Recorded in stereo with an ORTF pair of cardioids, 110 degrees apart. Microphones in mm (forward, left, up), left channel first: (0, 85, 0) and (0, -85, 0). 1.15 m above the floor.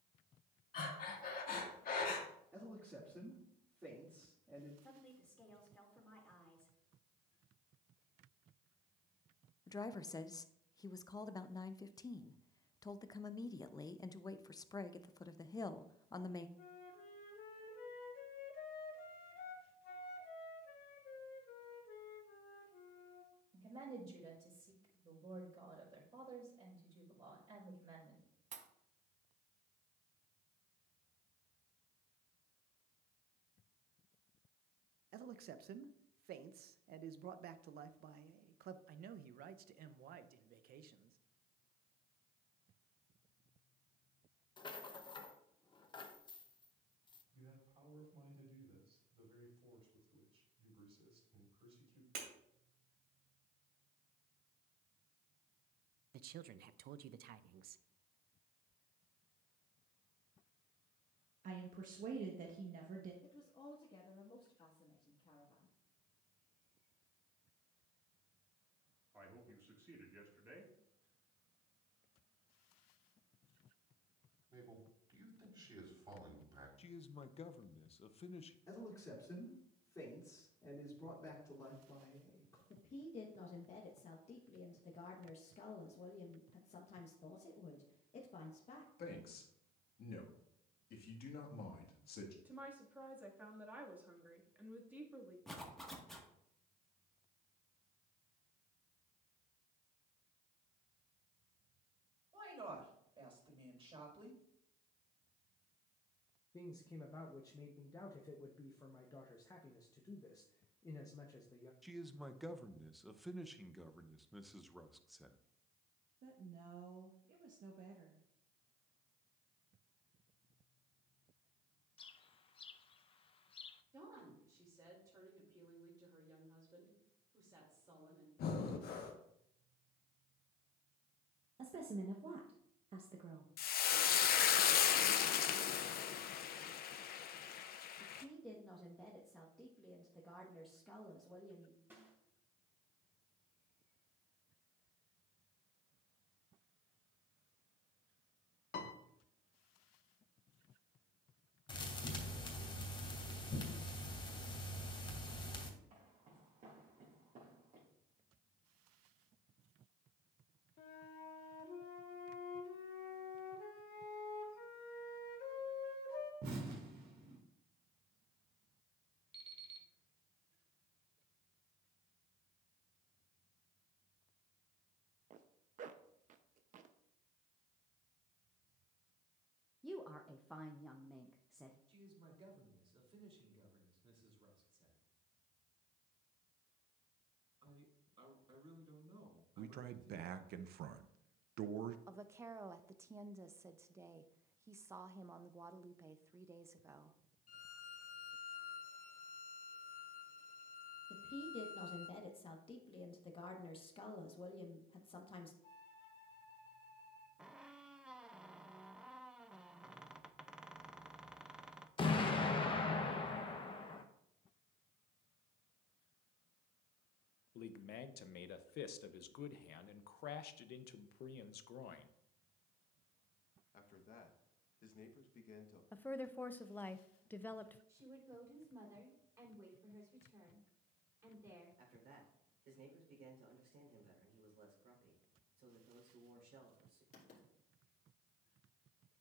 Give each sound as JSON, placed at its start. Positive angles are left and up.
{"t": 0.7, "sound": "breathing", "azimuth_deg": 55, "distance_m": 1.9}
{"t": 2.5, "sound": "a man speaking", "azimuth_deg": -10, "distance_m": 2.5}
{"t": 4.8, "sound": "a woman speaking", "azimuth_deg": 5, "distance_m": 2.5}
{"t": 9.7, "sound": "a woman speaking", "azimuth_deg": 20, "distance_m": 0.6}
{"t": 16.6, "sound": "a flute", "azimuth_deg": 70, "distance_m": 1.9}
{"t": 23.5, "sound": "a woman speaking", "azimuth_deg": -35, "distance_m": 4.5}
{"t": 28.5, "sound": "a pop", "azimuth_deg": -40, "distance_m": 1.0}
{"t": 35.1, "sound": "a man speaking", "azimuth_deg": -65, "distance_m": 0.7}
{"t": 38.9, "sound": "a man speaking", "azimuth_deg": -60, "distance_m": 0.7}
{"t": 44.6, "sound": "a rattle", "azimuth_deg": 25, "distance_m": 0.8}
{"t": 47.3, "sound": "a man speaking", "azimuth_deg": -35, "distance_m": 5.0}
{"t": 52.1, "sound": "breaking glass", "azimuth_deg": -55, "distance_m": 2.5}
{"t": 56.1, "sound": "a woman speaking", "azimuth_deg": -60, "distance_m": 0.6}
{"t": 61.4, "sound": "a woman speaking", "azimuth_deg": -50, "distance_m": 1.3}
{"t": 63.2, "sound": "a woman speaking", "azimuth_deg": 35, "distance_m": 1.8}
{"t": 69.1, "sound": "a man speaking", "azimuth_deg": -15, "distance_m": 1.8}
{"t": 74.5, "sound": "a man speaking", "azimuth_deg": -25, "distance_m": 4.0}
{"t": 76.8, "sound": "a man speaking", "azimuth_deg": 35, "distance_m": 0.7}
{"t": 78.7, "sound": "a man speaking", "azimuth_deg": 20, "distance_m": 3.0}
{"t": 82.7, "sound": "a woman speaking", "azimuth_deg": 40, "distance_m": 1.2}
{"t": 89.0, "sound": "a man speaking", "azimuth_deg": 65, "distance_m": 1.9}
{"t": 92.5, "sound": "a woman speaking", "azimuth_deg": -10, "distance_m": 2.0}
{"t": 95.5, "sound": "a zipper", "azimuth_deg": 0, "distance_m": 1.7}
{"t": 102.3, "sound": "a woman speaking", "azimuth_deg": -35, "distance_m": 5.0}
{"t": 106.5, "sound": "a man speaking", "azimuth_deg": 20, "distance_m": 0.9}
{"t": 111.8, "sound": "a man speaking", "azimuth_deg": 0, "distance_m": 0.7}
{"t": 116.2, "sound": "a woman speaking", "azimuth_deg": -55, "distance_m": 1.2}
{"t": 122.0, "sound": "a bird", "azimuth_deg": 30, "distance_m": 0.5}
{"t": 123.9, "sound": "a woman speaking", "azimuth_deg": -20, "distance_m": 3.0}
{"t": 128.4, "sound": "breathing", "azimuth_deg": 65, "distance_m": 1.3}
{"t": 131.6, "sound": "a woman speaking", "azimuth_deg": -35, "distance_m": 1.0}
{"t": 133.6, "sound": "frying", "azimuth_deg": 60, "distance_m": 0.7}
{"t": 138.0, "sound": "a woman speaking", "azimuth_deg": 0, "distance_m": 1.4}
{"t": 141.9, "sound": "a snare drum", "azimuth_deg": -10, "distance_m": 2.5}
{"t": 148.7, "sound": "a piano", "azimuth_deg": 65, "distance_m": 1.5}
{"t": 151.7, "sound": "a thud", "azimuth_deg": 30, "distance_m": 3.0}
{"t": 155.9, "sound": "footsteps", "azimuth_deg": -50, "distance_m": 4.0}
{"t": 160.8, "sound": "a flute", "azimuth_deg": 70, "distance_m": 1.5}
{"t": 166.4, "sound": "an explosion", "azimuth_deg": -65, "distance_m": 2.5}
{"t": 169.3, "sound": "an alarm clock", "azimuth_deg": -25, "distance_m": 1.5}
{"t": 175.3, "sound": "a zipper", "azimuth_deg": -50, "distance_m": 0.7}
{"t": 179.8, "sound": "a woman speaking", "azimuth_deg": 0, "distance_m": 0.7}
{"t": 181.9, "sound": "a man speaking", "azimuth_deg": -30, "distance_m": 3.0}
{"t": 187.6, "sound": "a man speaking", "azimuth_deg": -30, "distance_m": 5.0}
{"t": 189.6, "sound": "a man speaking", "azimuth_deg": -70, "distance_m": 0.6}
{"t": 192.1, "sound": "a woman speaking", "azimuth_deg": -15, "distance_m": 0.7}
{"t": 197.5, "sound": "a violin", "azimuth_deg": 55, "distance_m": 0.8}
{"t": 201.1, "sound": "a woman speaking", "azimuth_deg": 30, "distance_m": 1.3}
{"t": 205.6, "sound": "a flute", "azimuth_deg": 70, "distance_m": 2.0}
{"t": 207.4, "sound": "a squeak", "azimuth_deg": -5, "distance_m": 0.5}
{"t": 212.0, "sound": "an explosion", "azimuth_deg": 30, "distance_m": 1.0}
{"t": 217.6, "sound": "a man speaking", "azimuth_deg": 70, "distance_m": 0.7}
{"t": 223.7, "sound": "a man speaking", "azimuth_deg": 55, "distance_m": 1.2}
{"t": 225.9, "sound": "a woman speaking", "azimuth_deg": 10, "distance_m": 0.6}
{"t": 227.9, "sound": "a woman speaking", "azimuth_deg": -15, "distance_m": 3.5}
{"t": 231.8, "sound": "a man speaking", "azimuth_deg": -60, "distance_m": 4.0}
{"t": 237.1, "sound": "writing", "azimuth_deg": 50, "distance_m": 2.5}